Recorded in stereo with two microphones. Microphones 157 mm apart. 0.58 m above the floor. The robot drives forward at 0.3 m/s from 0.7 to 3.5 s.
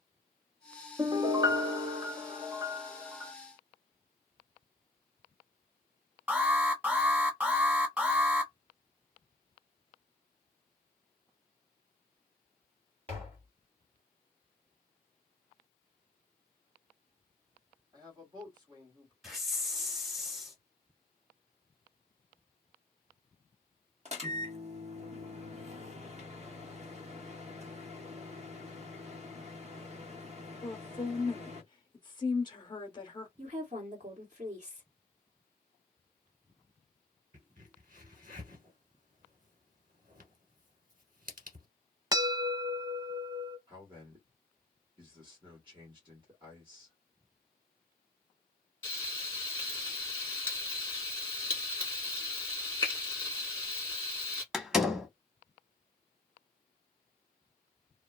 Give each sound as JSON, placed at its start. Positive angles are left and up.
{"t": 1.0, "sound": "a piano", "side_deg": -25, "distance_m": 0.5}
{"t": 6.3, "sound": "an alarm", "side_deg": -10, "distance_m": 0.9}
{"t": 13.1, "sound": "tapping", "side_deg": -40, "distance_m": 1.8}
{"t": 17.9, "sound": "a man speaking", "side_deg": -30, "distance_m": 1.8}
{"t": 19.2, "sound": "a hiss", "side_deg": 0, "distance_m": 1.1}
{"t": 24.1, "sound": "a microwave", "side_deg": -45, "distance_m": 0.7}
{"t": 30.6, "sound": "a woman speaking", "side_deg": 25, "distance_m": 0.9}
{"t": 33.4, "sound": "a woman speaking", "side_deg": -45, "distance_m": 1.7}
{"t": 37.3, "sound": "a crack", "side_deg": -60, "distance_m": 1.0}
{"t": 42.1, "sound": "a bell", "side_deg": -25, "distance_m": 0.5}
{"t": 43.7, "sound": "a man speaking", "side_deg": -30, "distance_m": 1.4}
{"t": 48.8, "sound": "frying", "side_deg": 15, "distance_m": 1.6}
{"t": 54.5, "sound": "a door slam", "side_deg": -5, "distance_m": 0.7}